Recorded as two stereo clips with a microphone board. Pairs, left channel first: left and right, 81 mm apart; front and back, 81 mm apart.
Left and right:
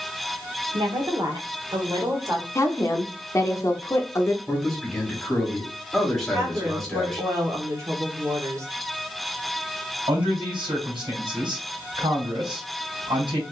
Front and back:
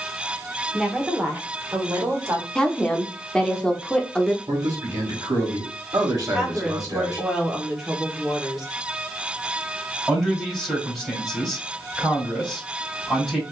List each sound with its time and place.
0.7 s a woman speaking: 90° right, 1.0 m; by 2.5 s 130° right, 1.6 m
2.5 s a woman speaking: 75° left, 0.8 m
4.5 s a man speaking: 170° left, 1.6 m
6.3 s a woman speaking: 100° right, 1.3 m
10.1 s a man speaking: 90° right, 2.5 m